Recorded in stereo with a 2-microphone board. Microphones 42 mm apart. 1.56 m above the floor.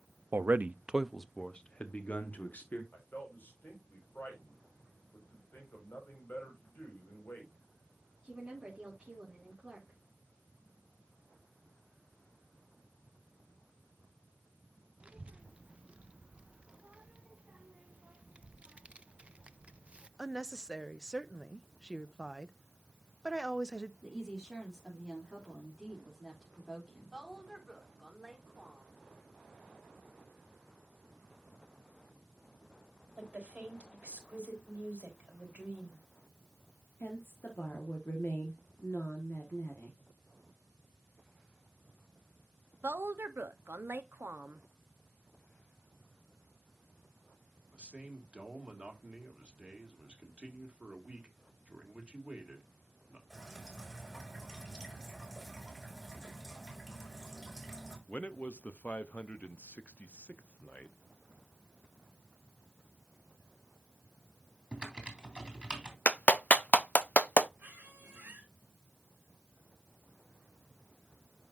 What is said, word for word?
Already, Teufelsborst had begun to experience. I felt distinctly frightened, but could think of nothing better to do than wait. He remembered the old pew woman and clerk. Unnecessary, certainly, she replied. But I always had a... The easy assurance of the young couple, indeed, was enough to provoke him. Boulder Brook on Lake Quam. Like the faint, exquisite music of a dream. Hence the bar would remain non-magnetic. Boulder Brook on Lake Quam. The same dull monotony of his days was continued for a week, during which he waited. When it was the five hundred sixty-sixth night,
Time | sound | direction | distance
0.3 | a man speaking | 60° right (ahead or behind) | 0.6 m
2.9 | a man speaking | 60° left (ahead or behind) | 4.5 m
8.2 | a woman speaking | 25° right (ahead or behind) | 2.5 m
15.0 | a child speaking | 35° right (ahead or behind) | 0.6 m
20.2 | a woman speaking | 15° right (ahead or behind) | 0.5 m
24.0 | a woman speaking | 5° left (ahead or behind) | 3 m
27.1 | a woman speaking | 5° left (ahead or behind) | 4.5 m
33.2 | a woman speaking | 35° right (ahead or behind) | 4 m
37.0 | a woman speaking | 60° left (ahead or behind) | 1.4 m
42.8 | a woman speaking | 65° right (ahead or behind) | 0.8 m
47.7 | a man speaking | 25° right (ahead or behind) | 2.0 m
53.3 | dripping | 5° left (ahead or behind) | 5.5 m
58.1 | a man speaking | 45° left (ahead or behind) | 0.6 m
64.7 | typing on a keyboard | 20° right (ahead or behind) | 3 m
66.0 | a clap | 40° left (ahead or behind) | 0.5 m
67.6 | a squeak | 50° right (ahead or behind) | 2.5 m